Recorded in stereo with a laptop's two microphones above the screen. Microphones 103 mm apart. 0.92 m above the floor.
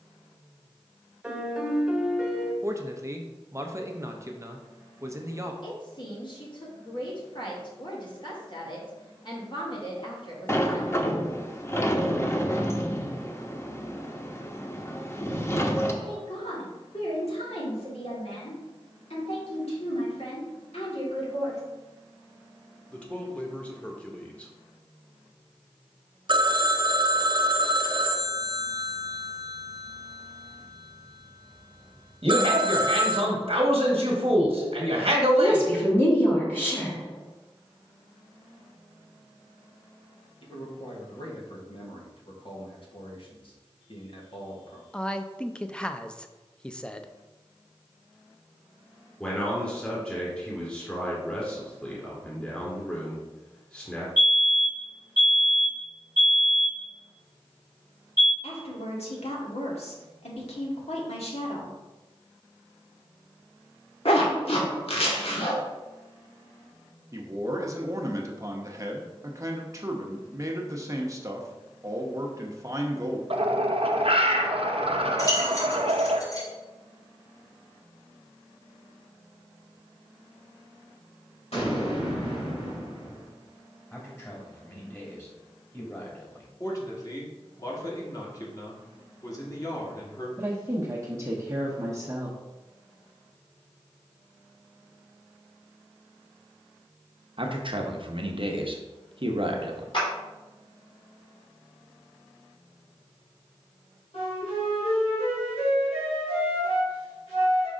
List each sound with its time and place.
1.2 s a piano: 10° right (ahead or behind), 1.1 m
2.6 s a man speaking: 30° right (ahead or behind), 0.6 m
5.6 s a woman speaking: 50° left (ahead or behind), 1.8 m
10.5 s a sliding door: 25° left (ahead or behind), 0.9 m
16.0 s a woman speaking: 75° left (ahead or behind), 3 m
22.9 s a man speaking: 10° left (ahead or behind), 1.4 m
26.3 s a phone ringing: 50° right (ahead or behind), 0.8 m
32.2 s a man speaking: 60° right (ahead or behind), 1.2 m
35.4 s a woman speaking: 20° left (ahead or behind), 1.2 m
40.4 s a man speaking: 55° left (ahead or behind), 1.4 m
44.9 s a man speaking: 10° left (ahead or behind), 0.5 m
49.2 s a man speaking: 10° left (ahead or behind), 2.5 m
54.2 s a fire alarm: 40° left (ahead or behind), 3 m
58.4 s a woman speaking: 85° left, 1.6 m
64.0 s a zipper: 70° left (ahead or behind), 1.3 m
67.1 s a man speaking: 30° right (ahead or behind), 0.8 m
73.3 s a bird: 65° right (ahead or behind), 0.7 m
75.2 s keys jangling: 30° left (ahead or behind), 1.4 m
81.5 s an explosion: 80° left, 2.5 m
83.9 s a man speaking: 25° left (ahead or behind), 2.5 m
86.6 s a man speaking: 35° left (ahead or behind), 2.0 m
90.4 s a woman speaking: 25° right (ahead or behind), 0.9 m
97.4 s a man speaking: 55° right (ahead or behind), 0.8 m
99.9 s a clap: 55° left (ahead or behind), 2 m
104.1 s a flute: 75° left (ahead or behind), 2.5 m